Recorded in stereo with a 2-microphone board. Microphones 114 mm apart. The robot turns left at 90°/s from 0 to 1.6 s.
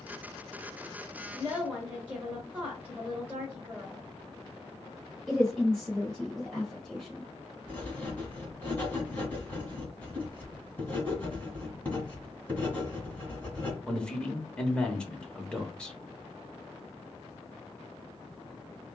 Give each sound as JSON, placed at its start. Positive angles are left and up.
{"t": 1.3, "sound": "a woman speaking", "side_deg": -30, "distance_m": 1.9}
{"t": 5.3, "sound": "a woman speaking", "side_deg": 0, "distance_m": 1.5}
{"t": 7.7, "sound": "writing", "side_deg": 15, "distance_m": 1.9}
{"t": 13.9, "sound": "a man speaking", "side_deg": 10, "distance_m": 1.0}